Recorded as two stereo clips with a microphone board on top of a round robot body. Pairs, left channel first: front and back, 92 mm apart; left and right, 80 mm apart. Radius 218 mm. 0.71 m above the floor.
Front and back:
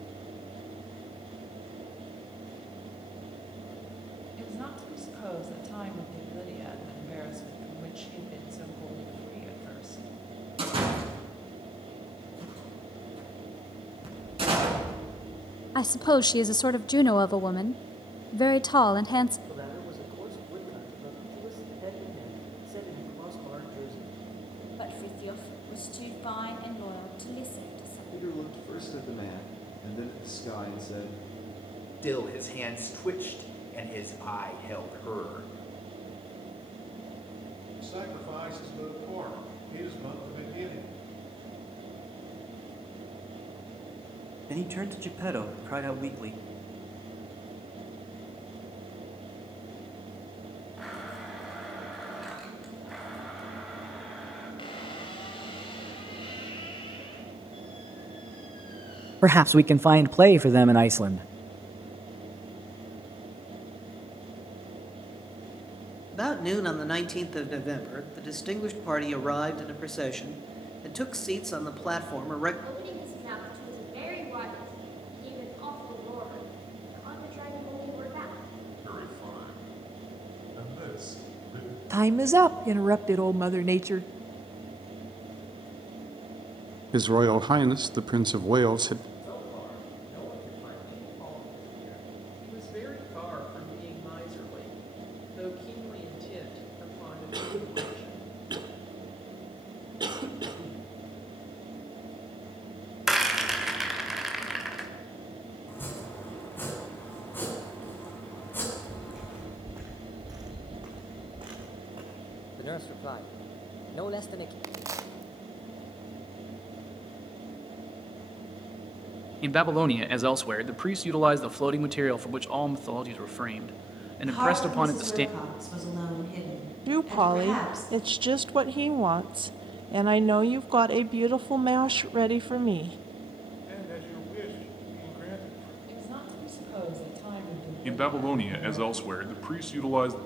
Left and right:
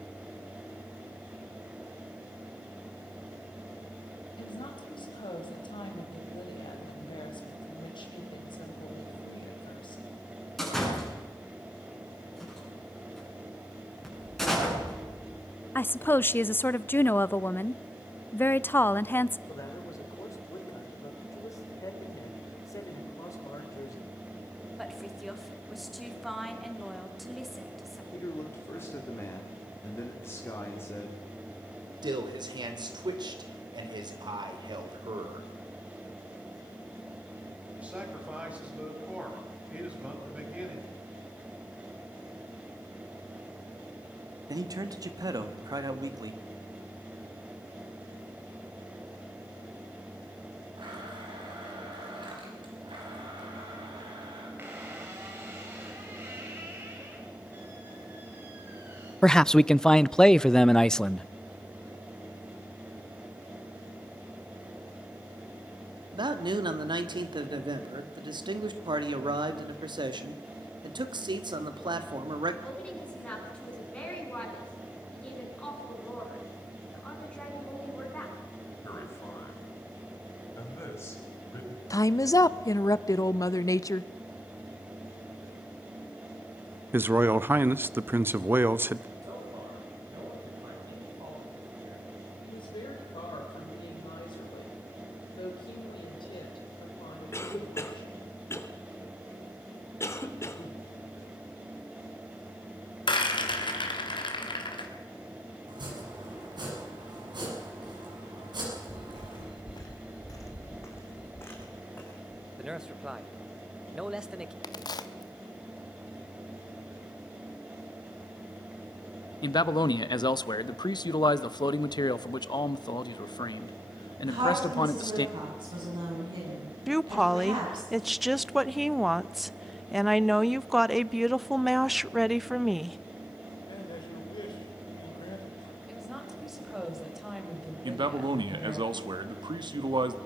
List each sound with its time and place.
4.4 s a woman speaking: 100° left, 4 m
10.6 s a door slam: 175° left, 8.5 m
15.8 s a woman speaking: 30° left, 0.6 m
19.5 s a man speaking: 135° left, 3 m
24.8 s a woman speaking: straight ahead, 3 m
28.1 s a man speaking: 30° left, 2 m
32.0 s a man speaking: 70° right, 3 m
37.8 s a man speaking: 165° right, 6.5 m
44.5 s a man speaking: 120° right, 2 m
50.8 s a blender: 90° right, 5.5 m
54.6 s a squeak: 25° right, 0.5 m
59.2 s a man speaking: 165° left, 0.6 m
66.1 s a man speaking: 85° right, 2 m
72.6 s a woman speaking: 165° left, 8 m
78.8 s a man speaking: 145° left, 5 m
81.9 s a woman speaking: 125° left, 0.8 m
86.9 s a man speaking: 150° right, 0.9 m
89.2 s a man speaking: 50° right, 7.5 m
92.4 s a woman speaking: 85° left, 3 m
97.3 s a cough: 145° left, 2.5 m
103.1 s a rattle: 95° left, 2.5 m
105.7 s chopping: 65° right, 6.5 m
108.6 s footsteps: 75° left, 2 m; by 112.5 s 160° left, 5.5 m
112.6 s a man speaking: 10° right, 1.2 m
114.6 s a crack: 125° left, 0.6 m
119.4 s a man speaking: 95° left, 1.0 m
124.3 s a woman speaking: 95° right, 9 m
126.9 s a woman speaking: straight behind, 0.6 m
133.7 s a man speaking: 70° left, 3.5 m
135.9 s a woman speaking: 175° right, 4 m
137.8 s a man speaking: 85° right, 1.4 m